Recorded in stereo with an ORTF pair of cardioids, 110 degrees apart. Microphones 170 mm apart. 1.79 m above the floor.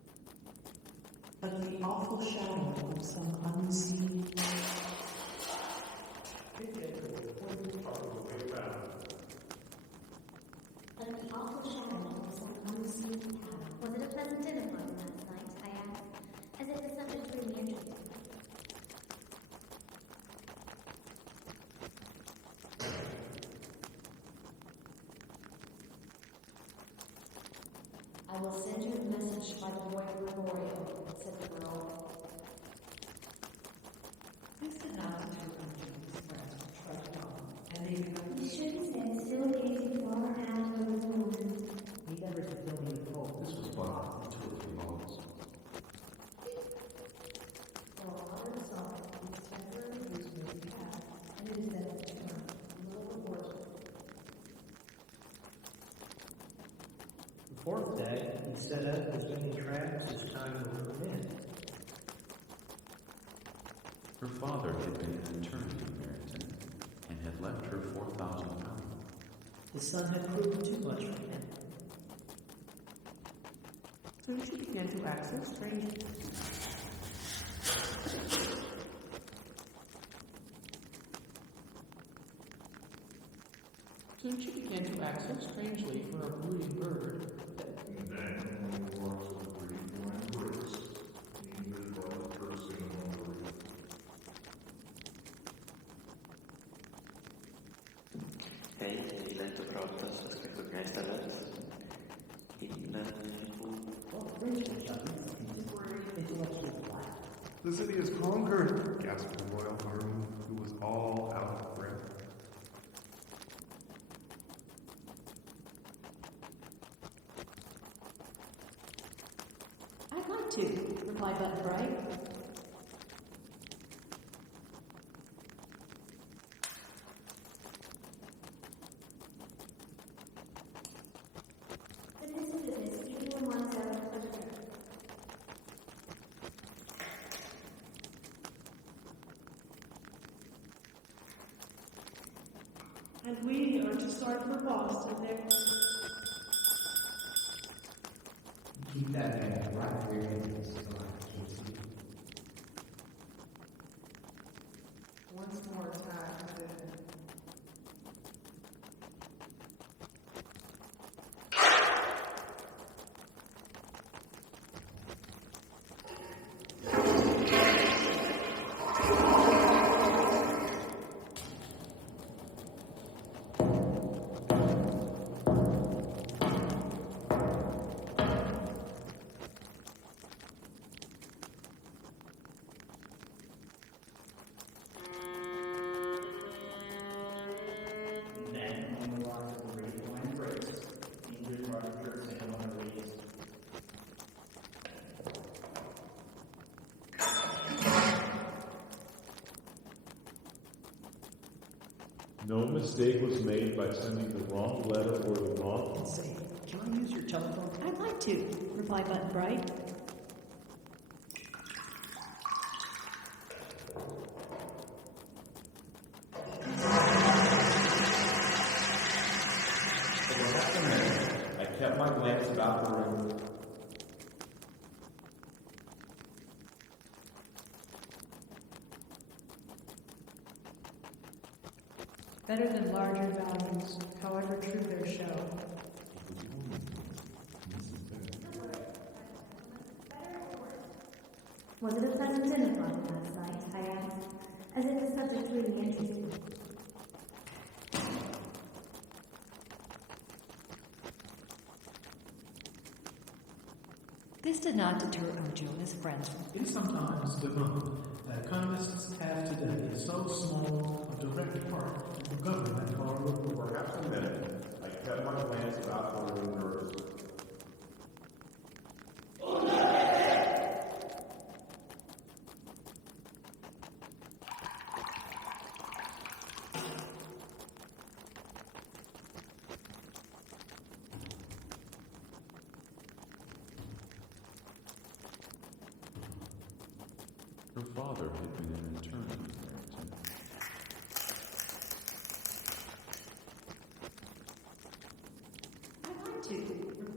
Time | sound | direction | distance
1.4 | a woman speaking | 20° right | 1.1 m
4.4 | crushing | 25° left | 1.9 m
6.6 | a man speaking | 15° left | 2.0 m
11.0 | a woman speaking | 40° left | 1.7 m
13.8 | a woman speaking | 70° left | 0.8 m
22.8 | a gunshot | 25° right | 0.9 m
28.3 | a woman speaking | 30° left | 1.3 m
34.6 | a woman speaking | 40° left | 1.6 m
38.3 | a woman speaking | 65° right | 1.7 m
42.1 | a man speaking | 20° left | 0.7 m
43.4 | a man speaking | 30° left | 1.2 m
46.5 | a cowbell | 15° left | 2 m
48.0 | a woman speaking | 55° left | 1.5 m
57.5 | a man speaking | 15° right | 1.1 m
64.2 | a man speaking | straight ahead | 1.0 m
69.7 | a woman speaking | 45° right | 0.9 m
74.2 | a woman speaking | 20° left | 0.7 m
76.0 | writing | straight ahead | 1.7 m
84.2 | a woman speaking | 35° right | 0.8 m
87.8 | a man speaking | 10° left | 2 m
98.1 | singing | 15° left | 0.6 m
104.1 | a man speaking | 35° right | 0.9 m
107.6 | a man speaking | 65° left | 0.7 m
120.1 | a woman speaking | 30° right | 0.9 m
126.6 | a pop | 5° left | 0.7 m
132.2 | a woman speaking | 45° left | 2 m
136.8 | crushing | 20° right | 1.4 m
143.2 | a woman speaking | 50° right | 1.1 m
145.5 | a bell | 40° right | 0.8 m
148.8 | a man speaking | 65° left | 1.9 m
155.3 | a woman speaking | 20° right | 1.4 m
161.5 | a clap | 60° left | 2 m
164.8 | a toilet flushing | 55° right | 0.9 m
171.4 | tapping | 30° left | 0.8 m
185.0 | a violin | 30° left | 0.5 m
188.3 | a man speaking | 50° right | 1.9 m
194.8 | a toilet flushing | 60° right | 0.5 m
197.1 | a bell | 55° left | 1.4 m
202.4 | a man speaking | 5° left | 0.5 m
205.9 | a man speaking | 45° right | 0.7 m
207.8 | a woman speaking | 45° right | 0.6 m
211.3 | dripping | 50° right | 0.6 m
213.5 | a toilet flushing | 15° left | 1.6 m
220.3 | a man speaking | 40° left | 0.9 m
232.5 | a woman speaking | 65° left | 0.8 m
236.1 | a man speaking | 45° right | 0.9 m
238.4 | a woman speaking | 20° right | 1.9 m
241.8 | a woman speaking | 15° right | 0.7 m
247.5 | a microwave | 65° left | 1.1 m
254.4 | a woman speaking | 40° left | 0.5 m
256.5 | a man speaking | 30° left | 1.2 m
263.5 | a man speaking | 20° left | 1.2 m
269.4 | a shout | 45° right | 1.6 m
274.4 | dripping | 65° left | 0.5 m
276.7 | a snare drum | 45° left | 0.8 m
281.1 | a cupboard door | 55° left | 0.7 m
287.8 | a man speaking | 30° left | 0.6 m
290.2 | a crack | 20° left | 0.6 m
296.0 | a woman speaking | 5° right | 1.8 m